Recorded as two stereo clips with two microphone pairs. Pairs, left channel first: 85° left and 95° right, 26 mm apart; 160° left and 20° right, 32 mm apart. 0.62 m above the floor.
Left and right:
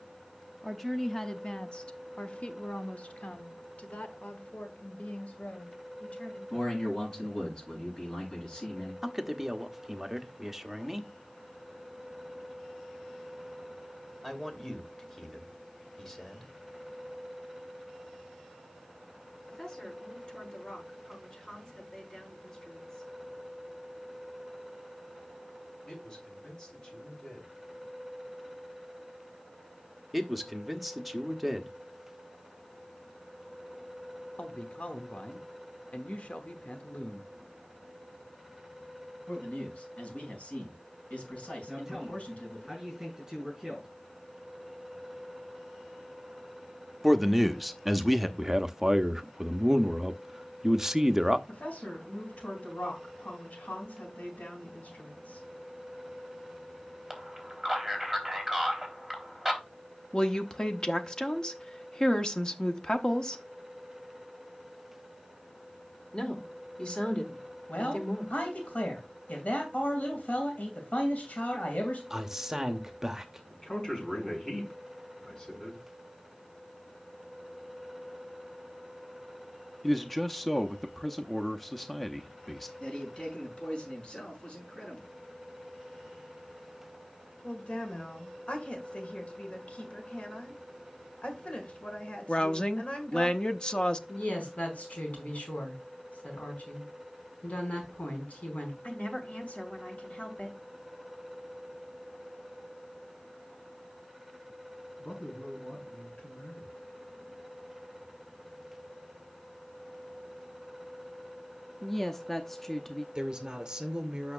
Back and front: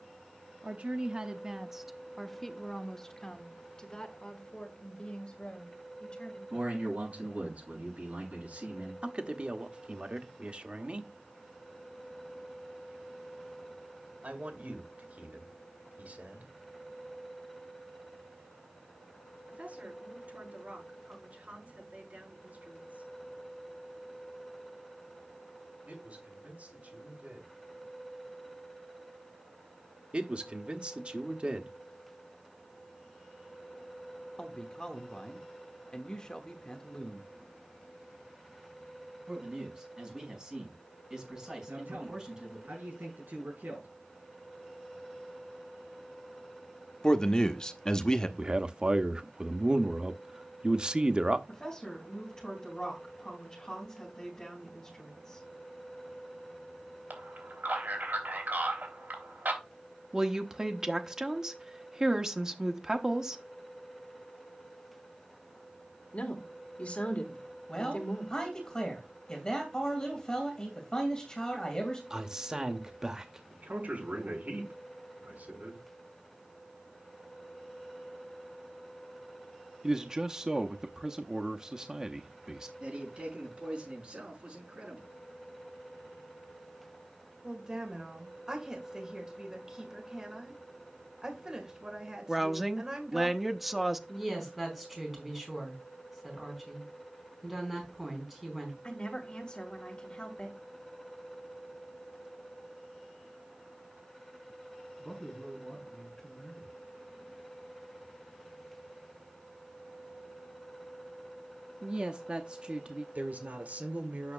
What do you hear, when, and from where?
0.6 s a woman speaking: straight ahead, 0.7 m; by 6.4 s 110° left, 3 m
6.5 s a man speaking: 20° left, 7 m
9.0 s a man speaking: 15° right, 0.9 m
14.2 s a man speaking: 15° left, 2 m
19.5 s a woman speaking: 25° left, 7.5 m
25.9 s a man speaking: 25° left, 7 m
30.1 s a man speaking: 5° right, 1.1 m
34.4 s a man speaking: 105° left, 1.3 m
39.3 s a man speaking: 50° left, 5 m
41.7 s a man speaking: 20° right, 5.5 m
47.0 s a man speaking: 175° left, 0.7 m
48.4 s a man speaking: 30° right, 0.6 m
51.5 s a woman speaking: 95° left, 4.5 m
57.1 s a man speaking: 5° right, 4 m
60.1 s a woman speaking: 50° left, 1.2 m
66.1 s a woman speaking: 125° left, 2 m
67.7 s a man speaking: 100° left, 2.5 m
72.1 s a man speaking: 45° right, 0.9 m
73.5 s a man speaking: 20° left, 6.5 m
79.8 s a man speaking: 20° left, 0.6 m
82.8 s a man speaking: 40° left, 5.5 m
87.4 s a woman speaking: 50° left, 2.5 m
92.3 s a woman speaking: 70° left, 0.8 m
94.1 s a woman speaking: 65° left, 5 m
98.8 s a woman speaking: 105° left, 2.5 m
105.0 s a man speaking: 95° left, 4.5 m
111.8 s a woman speaking: 20° left, 0.7 m
113.2 s a woman speaking: 35° right, 2 m